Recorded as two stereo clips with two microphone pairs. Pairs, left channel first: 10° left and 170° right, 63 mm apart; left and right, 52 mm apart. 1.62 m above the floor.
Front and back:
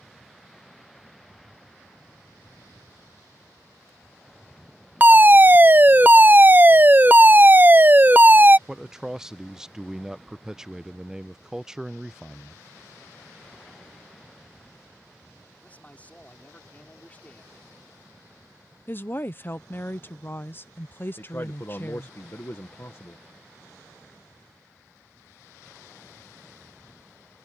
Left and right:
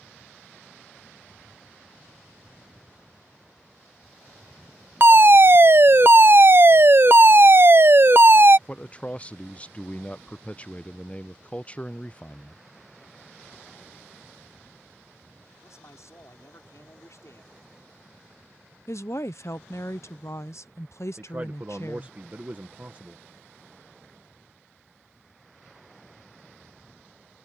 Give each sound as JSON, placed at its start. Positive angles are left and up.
{"t": 5.0, "sound": "a fire alarm", "azimuth_deg": -115}
{"t": 8.7, "sound": "a man speaking", "azimuth_deg": 125}
{"t": 15.6, "sound": "a man speaking", "azimuth_deg": 75}
{"t": 18.9, "sound": "a woman speaking", "azimuth_deg": 65}
{"t": 21.2, "sound": "a man speaking", "azimuth_deg": -40}